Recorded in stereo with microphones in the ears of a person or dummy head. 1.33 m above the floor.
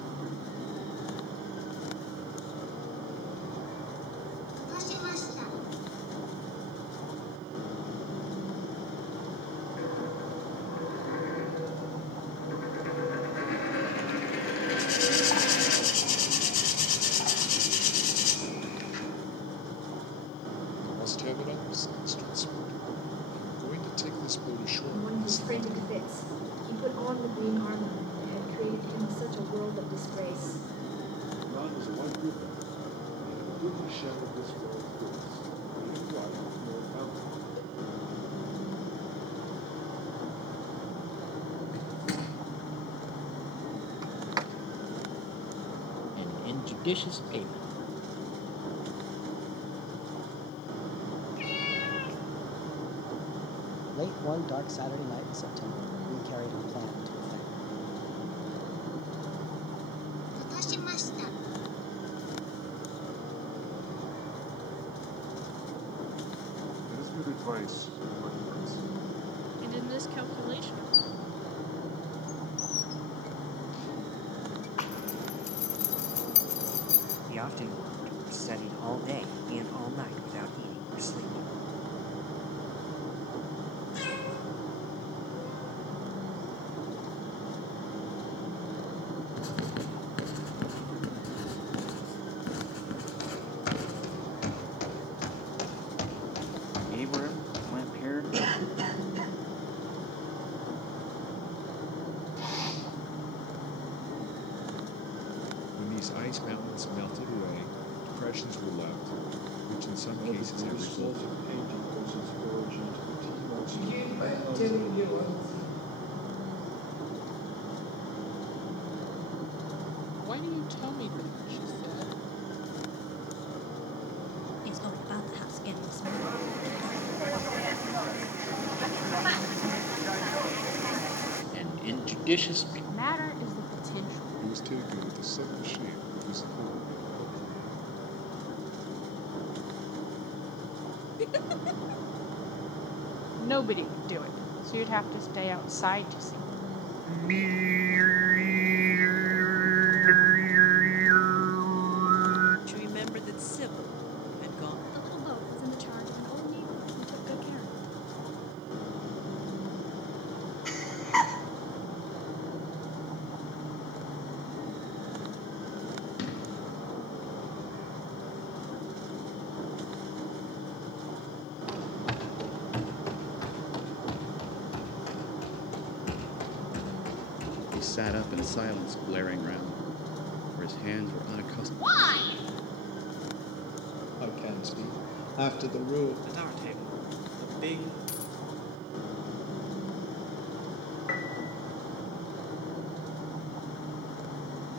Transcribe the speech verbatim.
Turbulence is transferred. I'm going to take this boat ashore. When his friend Fitz, he put on the green armor that had created him such a world of disgrace. Ron was a white group of us, and he took the shadow of this world's goods. Green and white, more fountain. An injudicious payment. Late one dark Saturday night in September, we carried our plan into effect. This good advice, my friends. And in this calculation. We often worked or studied all day and all night without eating or sleeping. Ice mountains melted away, depressions were left, which in some cases have resulted in Why do you tell me that? She said. He's going about the house again this morning. An injudicious matter is the potential. He was taken with a sudden shape of his form. Nobody could do it, so you'd have to stay outside to see. To remember that Sybil had gone. The little boat was in the charge of an old neighbor who took good care of it. He sat up in silence, glaring round, for his hands were unaccustomed. Why? How can Steve? After the rule. The dinner table. The big.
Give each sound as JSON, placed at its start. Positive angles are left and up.
{"t": 4.6, "sound": "a woman speaking", "side_deg": 75, "distance_m": 9.5}
{"t": 9.8, "sound": "a dropped coin", "side_deg": 70, "distance_m": 6.0}
{"t": 14.8, "sound": "cutlery clinking", "side_deg": 50, "distance_m": 5.5}
{"t": 20.8, "sound": "a man speaking", "side_deg": 45, "distance_m": 1.9}
{"t": 24.9, "sound": "a woman speaking", "side_deg": -20, "distance_m": 3.5}
{"t": 31.4, "sound": "a man speaking", "side_deg": -35, "distance_m": 3.0}
{"t": 37.6, "sound": "a cowbell", "side_deg": 65, "distance_m": 1.7}
{"t": 41.7, "sound": "a drawer", "side_deg": 70, "distance_m": 7.0}
{"t": 44.0, "sound": "a sliding door", "side_deg": -20, "distance_m": 1.1}
{"t": 46.1, "sound": "a man speaking", "side_deg": 30, "distance_m": 0.6}
{"t": 51.4, "sound": "a cat meowing", "side_deg": 45, "distance_m": 1.2}
{"t": 53.9, "sound": "a man speaking", "side_deg": 20, "distance_m": 0.9}
{"t": 60.4, "sound": "a woman speaking", "side_deg": 65, "distance_m": 1.7}
{"t": 66.9, "sound": "a man speaking", "side_deg": -20, "distance_m": 1.7}
{"t": 69.6, "sound": "a woman speaking", "side_deg": -45, "distance_m": 0.6}
{"t": 70.9, "sound": "a squeak", "side_deg": 40, "distance_m": 1.0}
{"t": 74.8, "sound": "a zipper", "side_deg": 40, "distance_m": 2.0}
{"t": 77.3, "sound": "a man speaking", "side_deg": -15, "distance_m": 1.4}
{"t": 83.9, "sound": "a cat meowing", "side_deg": 80, "distance_m": 8.5}
{"t": 89.4, "sound": "writing", "side_deg": 75, "distance_m": 4.0}
{"t": 93.2, "sound": "running footsteps", "side_deg": 60, "distance_m": 4.5}
{"t": 96.9, "sound": "a man speaking", "side_deg": 10, "distance_m": 2.5}
{"t": 98.3, "sound": "a cough", "side_deg": -35, "distance_m": 1.8}
{"t": 102.4, "sound": "a zipper", "side_deg": 15, "distance_m": 8.0}
{"t": 105.8, "sound": "a man speaking", "side_deg": 65, "distance_m": 0.9}
{"t": 110.2, "sound": "a man speaking", "side_deg": -40, "distance_m": 2.5}
{"t": 113.7, "sound": "a man speaking", "side_deg": 85, "distance_m": 5.5}
{"t": 120.2, "sound": "a woman speaking", "side_deg": 25, "distance_m": 0.7}
{"t": 124.7, "sound": "a woman speaking", "side_deg": 65, "distance_m": 2.5}
{"t": 126.0, "sound": "frying", "side_deg": -15, "distance_m": 1.3}
{"t": 131.5, "sound": "a man speaking", "side_deg": 10, "distance_m": 2.5}
{"t": 132.9, "sound": "a woman speaking", "side_deg": 20, "distance_m": 1.0}
{"t": 134.4, "sound": "a man speaking", "side_deg": -50, "distance_m": 1.0}
{"t": 141.2, "sound": "a giggle", "side_deg": 60, "distance_m": 0.6}
{"t": 143.4, "sound": "a woman speaking", "side_deg": 15, "distance_m": 0.8}
{"t": 147.1, "sound": "singing", "side_deg": -55, "distance_m": 0.9}
{"t": 152.7, "sound": "a woman speaking", "side_deg": 50, "distance_m": 0.8}
{"t": 154.8, "sound": "a woman speaking", "side_deg": 90, "distance_m": 2.0}
{"t": 160.7, "sound": "breathing", "side_deg": 0, "distance_m": 2.5}
{"t": 166.2, "sound": "an explosion", "side_deg": 70, "distance_m": 3.5}
{"t": 171.7, "sound": "running footsteps", "side_deg": -5, "distance_m": 2.5}
{"t": 177.7, "sound": "a man speaking", "side_deg": 50, "distance_m": 0.7}
{"t": 181.8, "sound": "a shout", "side_deg": 15, "distance_m": 3.0}
{"t": 184.2, "sound": "a woman speaking", "side_deg": 45, "distance_m": 1.7}
{"t": 186.2, "sound": "a man speaking", "side_deg": -65, "distance_m": 4.0}
{"t": 188.1, "sound": "a dropped coin", "side_deg": 45, "distance_m": 3.0}
{"t": 191.1, "sound": "a piano", "side_deg": 55, "distance_m": 5.0}